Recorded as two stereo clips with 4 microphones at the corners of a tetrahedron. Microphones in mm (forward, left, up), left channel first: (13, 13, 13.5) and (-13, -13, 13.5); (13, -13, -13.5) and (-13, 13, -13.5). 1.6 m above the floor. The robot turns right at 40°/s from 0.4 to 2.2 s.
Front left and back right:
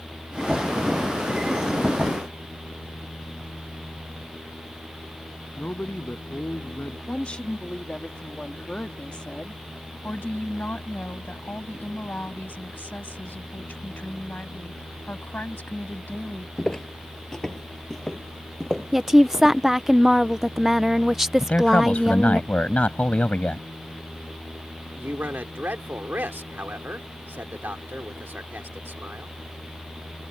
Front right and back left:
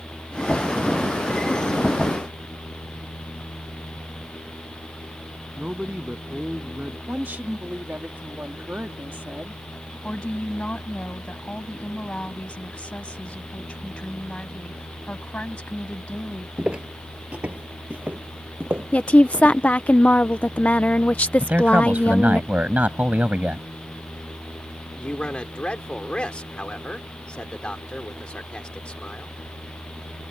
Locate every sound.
5.5 s a man speaking: 80° left
7.1 s a woman speaking: 105° left
10.0 s a woman speaking: 10° left
16.6 s footsteps: 105° left; by 19.9 s 130° left
18.9 s a woman speaking: 55° right
21.4 s a man speaking: 95° left
25.0 s a man speaking: 105° right